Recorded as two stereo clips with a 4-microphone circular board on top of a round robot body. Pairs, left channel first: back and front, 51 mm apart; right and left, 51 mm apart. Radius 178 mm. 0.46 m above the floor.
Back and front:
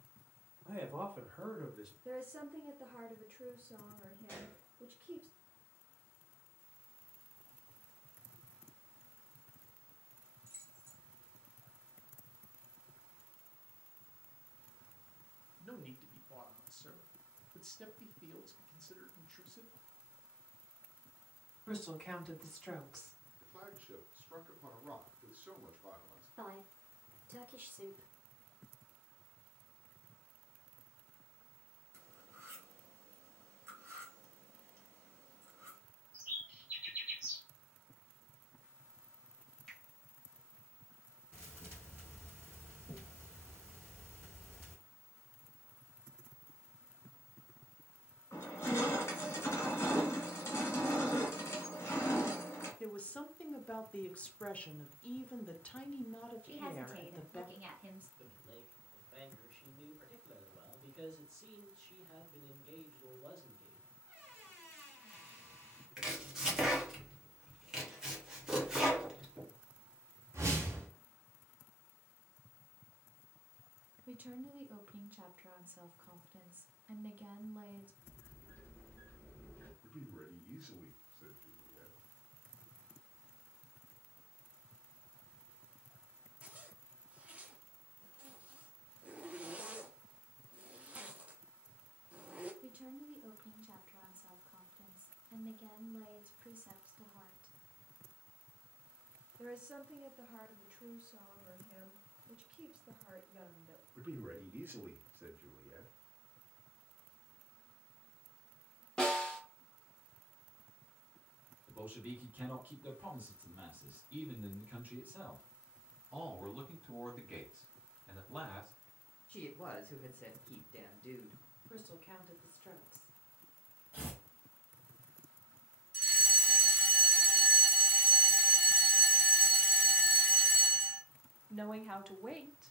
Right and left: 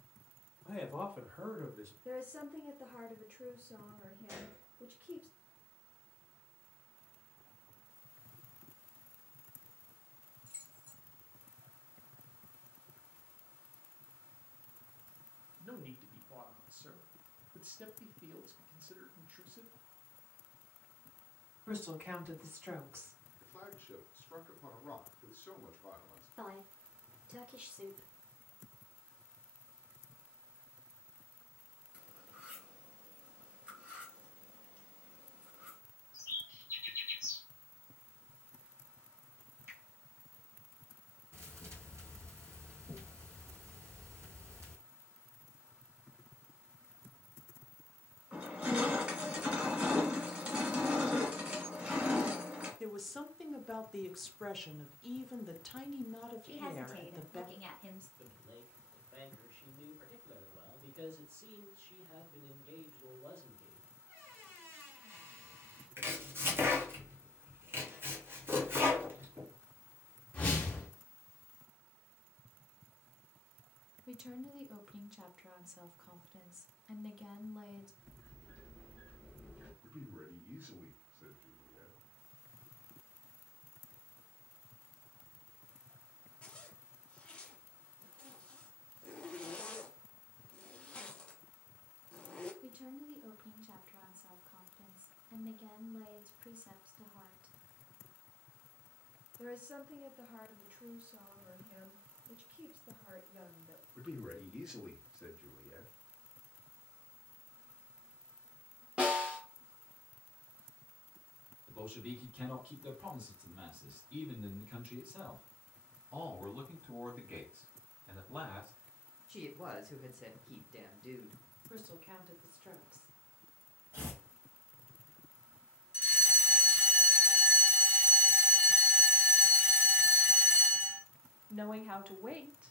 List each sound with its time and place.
0.7 s a man speaking: 15° right, 0.9 m; by 1.9 s 85° left, 1.4 m
2.0 s a woman speaking: 35° left, 1.1 m
4.3 s a gunshot: 120° left, 0.8 m
10.5 s keys jangling: 30° left, 1.2 m
15.6 s a man speaking: 110° left, 0.7 m
21.7 s a woman speaking: 95° left, 1.8 m
23.4 s a man speaking: 50° right, 1.0 m
26.4 s a woman speaking: 30° left, 1.2 m
31.9 s cutlery clinking: 25° left, 1.2 m
36.1 s a bird: 70° right, 0.8 m
39.7 s a finger snap: 95° left, 1.4 m
41.3 s a thud: 60° left, 1.0 m
48.3 s crushing: 150° left, 1.3 m
52.8 s a woman speaking: straight behind, 0.7 m
56.4 s a woman speaking: 35° right, 1.3 m
58.2 s a man speaking: 90° left, 1.8 m
64.1 s a squeak: 65° left, 1.4 m
66.0 s chopping: 75° left, 1.2 m
70.3 s a whoosh: 25° right, 0.6 m
74.1 s a woman speaking: 15° left, 0.7 m
78.0 s a sliding door: 135° left, 1.5 m
79.8 s a man speaking: 85° left, 1.1 m
86.4 s a zipper: 40° right, 0.7 m
92.6 s a woman speaking: 45° left, 1.0 m
99.4 s a woman speaking: 50° left, 1.2 m
104.0 s a man speaking: 15° left, 1.0 m
109.0 s a snare drum: 120° left, 1.2 m
111.7 s a man speaking: 30° left, 1.5 m
116.1 s a man speaking: 70° left, 1.2 m
119.3 s a woman speaking: 160° left, 0.8 m
121.7 s a woman speaking: 140° left, 1.0 m
123.9 s tearing paper: 55° left, 0.6 m
125.9 s a fire alarm: 115° left, 1.7 m
131.5 s a woman speaking: 65° left, 0.7 m